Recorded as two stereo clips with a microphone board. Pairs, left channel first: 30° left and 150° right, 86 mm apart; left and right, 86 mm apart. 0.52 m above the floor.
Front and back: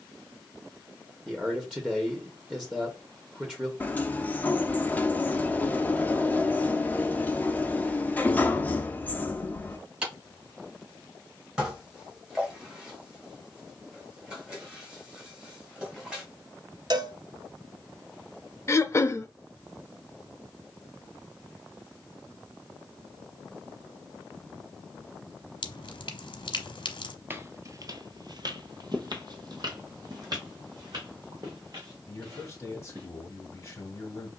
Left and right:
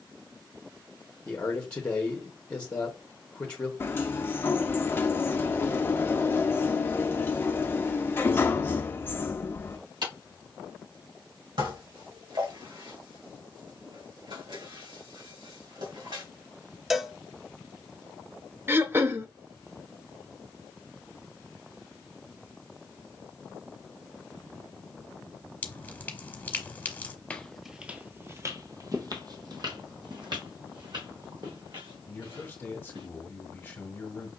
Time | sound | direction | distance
1.2 | a man speaking | 140° left | 1.2 m
3.8 | a sliding door | 75° left | 0.6 m
10.0 | a clap | 75° right | 3.5 m
11.6 | dishes clattering | 70° right | 1.9 m
16.9 | a cowbell | 175° right | 0.5 m
18.7 | throat clearing | 25° right | 0.5 m
25.6 | dripping | 20° left | 0.8 m
27.3 | footsteps | 160° left | 0.6 m
32.1 | a man speaking | 50° left | 1.5 m